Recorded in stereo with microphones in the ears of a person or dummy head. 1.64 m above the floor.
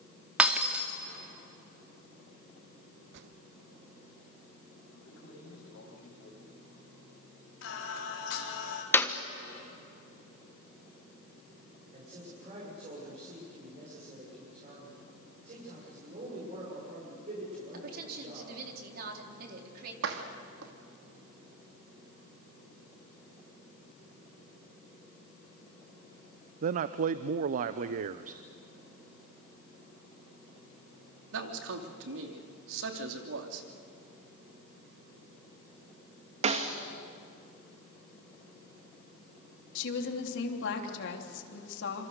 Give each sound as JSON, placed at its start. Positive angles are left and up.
{"t": 0.4, "sound": "breaking glass", "side_deg": -5, "distance_m": 1.9}
{"t": 3.1, "sound": "a whoosh", "side_deg": -65, "distance_m": 0.6}
{"t": 4.9, "sound": "a man speaking", "side_deg": 75, "distance_m": 9.5}
{"t": 7.6, "sound": "singing", "side_deg": 85, "distance_m": 4.5}
{"t": 8.9, "sound": "a clap", "side_deg": 20, "distance_m": 1.2}
{"t": 11.9, "sound": "a man speaking", "side_deg": -50, "distance_m": 6.5}
{"t": 17.7, "sound": "a woman speaking", "side_deg": -65, "distance_m": 3.5}
{"t": 20.0, "sound": "a door slam", "side_deg": -70, "distance_m": 2.5}
{"t": 26.6, "sound": "a man speaking", "side_deg": -40, "distance_m": 0.6}
{"t": 31.3, "sound": "a man speaking", "side_deg": -75, "distance_m": 2.5}
{"t": 36.4, "sound": "a snare drum", "side_deg": -30, "distance_m": 1.5}
{"t": 39.8, "sound": "a woman speaking", "side_deg": 70, "distance_m": 3.0}